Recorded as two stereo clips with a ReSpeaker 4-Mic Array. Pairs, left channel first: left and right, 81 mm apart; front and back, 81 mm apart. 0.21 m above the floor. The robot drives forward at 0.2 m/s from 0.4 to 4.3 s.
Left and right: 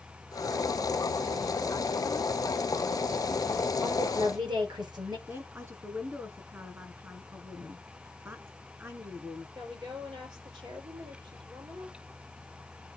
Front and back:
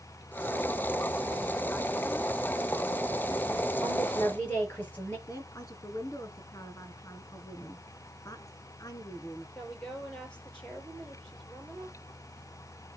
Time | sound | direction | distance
3.8 | a woman speaking | 65° right | 4.5 m
5.3 | a woman speaking | 40° right | 1.9 m
9.6 | a woman speaking | 75° right | 5 m